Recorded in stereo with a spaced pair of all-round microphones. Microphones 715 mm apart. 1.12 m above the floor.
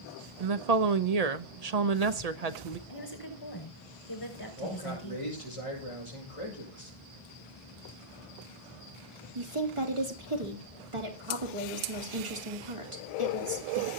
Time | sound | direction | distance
0.4 | a woman speaking | 60° right (ahead or behind) | 0.9 m
2.9 | a woman speaking | 35° left (ahead or behind) | 5.5 m
4.6 | a man speaking | 45° left (ahead or behind) | 5.5 m
9.3 | a woman speaking | 45° right (ahead or behind) | 3 m